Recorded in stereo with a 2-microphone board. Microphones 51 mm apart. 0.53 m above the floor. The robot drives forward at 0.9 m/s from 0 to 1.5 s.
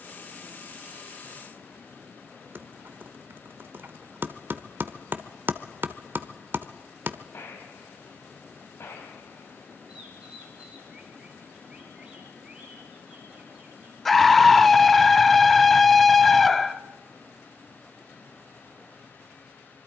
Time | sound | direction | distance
2.5 | typing on a keyboard | 45° right (ahead or behind) | 0.9 m
7.3 | a gunshot | 55° left (ahead or behind) | 3 m
9.9 | a bird | 20° right (ahead or behind) | 4.5 m
14.1 | a scream | centre (ahead or behind) | 0.7 m